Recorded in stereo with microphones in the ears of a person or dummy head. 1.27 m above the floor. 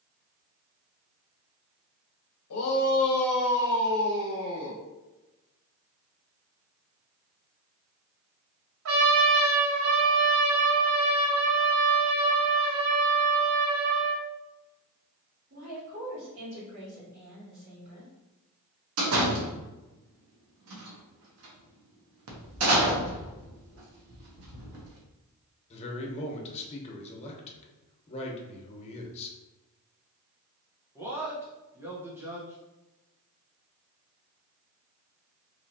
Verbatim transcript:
Oh! The very moment a speaker is elected, right be who he is. What? Yelled the judge.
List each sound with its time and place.
2.5 s a shout: 80° left, 0.7 m; by 4.8 s 35° right (ahead or behind), 2 m
8.8 s a trumpet: 65° right (ahead or behind), 0.8 m
15.5 s a woman speaking: 45° right (ahead or behind), 2.0 m
19.0 s a door slam: 70° right (ahead or behind), 0.8 m
25.7 s a man speaking: 35° left (ahead or behind), 0.8 m
30.9 s a man speaking: 10° right (ahead or behind), 0.9 m